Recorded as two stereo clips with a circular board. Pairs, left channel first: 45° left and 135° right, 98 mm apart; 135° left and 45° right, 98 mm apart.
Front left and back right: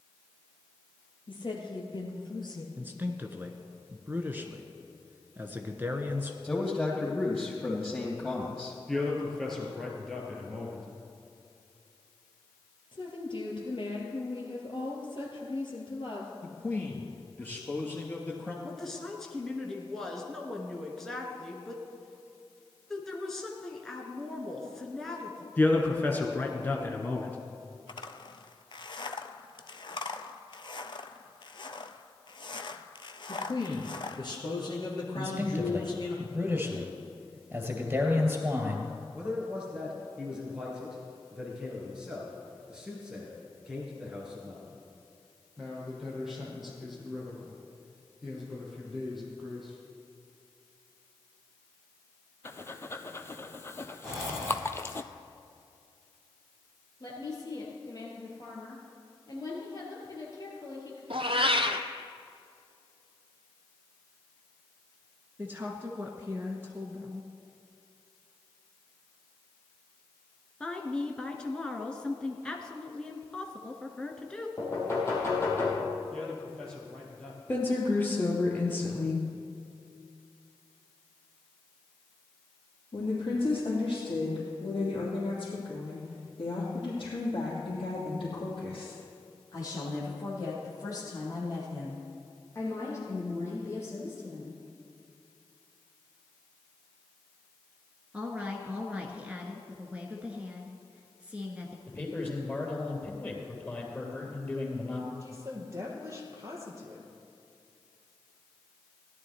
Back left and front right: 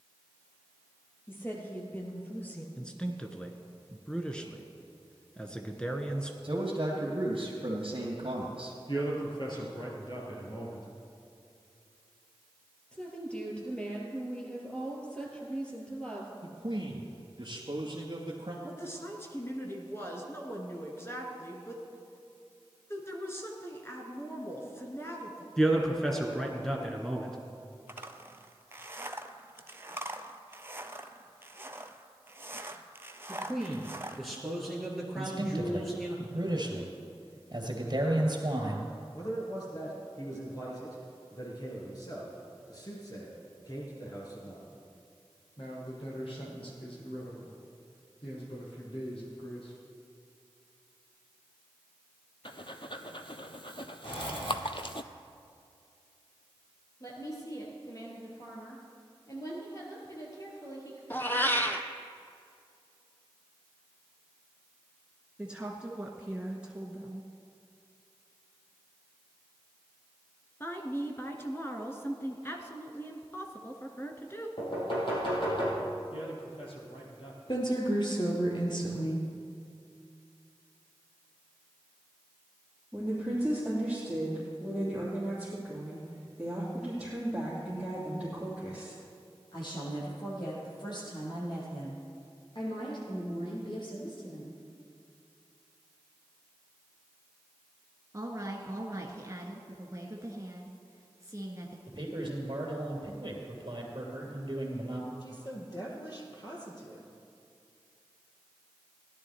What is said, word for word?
He said he had been with Lucy. Instinctively, brutishly, as the Gadarians... So was Doctor Bruce from the same comics. The other professor brightened up in a moment. Something due to the man whom we have all such reason to love. The Queen, disposing of the criminal. What the science community was, no one knew exactly, but th there was something abnormal, fanatical. The other professor brightened up in a moment. The Queen, disposing of the crown jewels in brutishly, as a Gadarian swine. Whether it was that he was invited, or that he came of himself, the soothsayer came to the house of love. Now the debtor's sentence is irrevocable. He has but a few days of grace. Let me see it, demanded the farmer, and when he had looked at it carefully, he... They talked of what Pierre had told them. Find me by tomorrow something absolutely impossible for her to do. The other professor brightened up. Spencer grew sober instantly. When the princes understood where the Argonauts were going, they offered to turn back and guide them to Colchis. I shall never forget the first time I met him. I might in the morning be of service to them. All right, all right, he added with a wave of the hand, seeing that the papers in Bardell and Pickwick replied for her in doing the mountain. She's so devilish positive.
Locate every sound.
1.3 s a woman speaking: 70° left, 2.5 m; by 2.7 s 65° left, 1.8 m
2.8 s a man speaking: 160° right, 1.1 m
6.4 s a man speaking: 30° right, 2.5 m
8.9 s a man speaking: 130° left, 2.5 m
12.9 s a woman speaking: 60° left, 2.5 m
16.4 s a man speaking: 25° right, 1.7 m
18.6 s a woman speaking: 125° left, 1.6 m
25.6 s a man speaking: 55° left, 1.4 m
27.9 s a zipper: 20° left, 0.6 m
33.3 s a man speaking: 45° left, 1.8 m
35.2 s a man speaking: 70° right, 1.7 m
39.1 s a man speaking: 150° left, 2.5 m
45.6 s a man speaking: 135° left, 4.5 m
52.5 s breathing: 110° left, 0.5 m
54.0 s breathing: 135° left, 5 m
57.0 s a woman speaking: 85° left, 3 m
61.1 s a cat meowing: 155° right, 0.7 m
65.4 s a woman speaking: 110° right, 1.2 m
70.6 s a woman speaking: 115° left, 1.1 m
74.6 s knocking: 105° left, 3.5 m
76.1 s a man speaking: 125° left, 3 m
77.5 s a woman speaking: 110° left, 2.5 m
82.9 s a woman speaking: 40° left, 3 m
89.5 s a woman speaking: 95° left, 4 m
92.5 s a woman speaking: 105° left, 4 m
98.1 s a woman speaking: 70° right, 1.3 m
101.9 s a man speaking: 20° right, 3 m
105.2 s a woman speaking: 170° left, 2.5 m